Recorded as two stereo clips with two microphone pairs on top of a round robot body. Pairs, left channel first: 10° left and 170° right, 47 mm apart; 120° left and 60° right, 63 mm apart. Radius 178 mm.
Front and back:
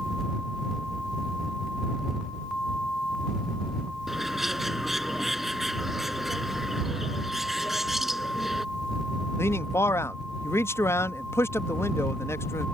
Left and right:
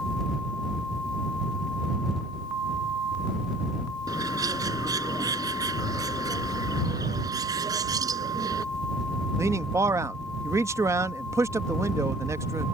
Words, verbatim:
Leaning far out, he reached around and pushed up the window with an extra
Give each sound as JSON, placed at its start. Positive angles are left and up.
{"t": 4.1, "sound": "a bird", "azimuth_deg": -85}
{"t": 9.4, "sound": "a man speaking", "azimuth_deg": -15}